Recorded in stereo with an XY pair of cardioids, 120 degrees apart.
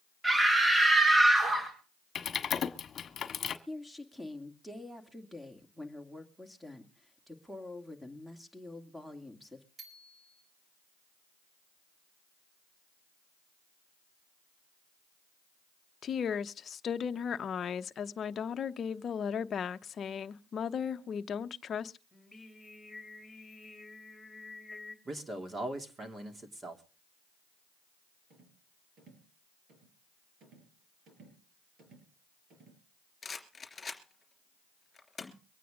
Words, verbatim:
Here she came day after day when her work was done to pore over the musty old volumes of Tears stood in her eyes as my daughter gave the letter back, saying, "Mother, we don't trust..." Risto was always friendliness itself.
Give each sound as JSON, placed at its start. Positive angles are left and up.
{"t": 0.2, "sound": "a scream", "azimuth_deg": -15, "distance_m": 3.0}
{"t": 2.1, "sound": "typing on a keyboard", "azimuth_deg": 45, "distance_m": 1.6}
{"t": 3.7, "sound": "a woman speaking", "azimuth_deg": -5, "distance_m": 2.5}
{"t": 9.8, "sound": "a bicycle bell", "azimuth_deg": -20, "distance_m": 4.0}
{"t": 16.0, "sound": "a woman speaking", "azimuth_deg": 40, "distance_m": 0.9}
{"t": 22.1, "sound": "singing", "azimuth_deg": 10, "distance_m": 3.0}
{"t": 25.1, "sound": "a man speaking", "azimuth_deg": -30, "distance_m": 3.0}
{"t": 28.3, "sound": "a rattle", "azimuth_deg": -55, "distance_m": 6.5}
{"t": 33.2, "sound": "a rattle", "azimuth_deg": 25, "distance_m": 3.0}